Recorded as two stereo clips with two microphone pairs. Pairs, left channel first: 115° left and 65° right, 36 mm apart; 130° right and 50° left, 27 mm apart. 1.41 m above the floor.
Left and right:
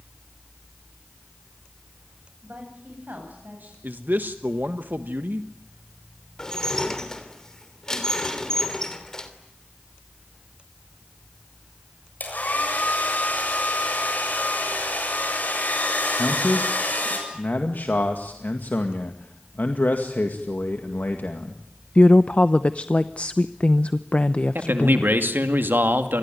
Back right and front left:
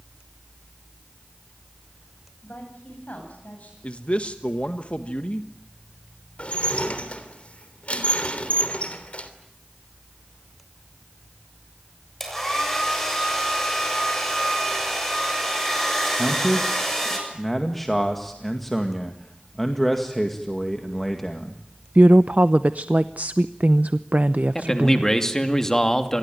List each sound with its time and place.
2.4 s a woman speaking: 105° right, 9.5 m; by 3.7 s 100° right, 11 m
3.8 s a man speaking: 90° right, 1.2 m
6.4 s dishes clattering: 175° right, 3 m
12.2 s a hair dryer: 145° left, 7.5 m
16.2 s a man speaking: 145° left, 2 m
21.9 s a woman speaking: 65° left, 0.7 m
24.6 s a man speaking: 60° right, 2.5 m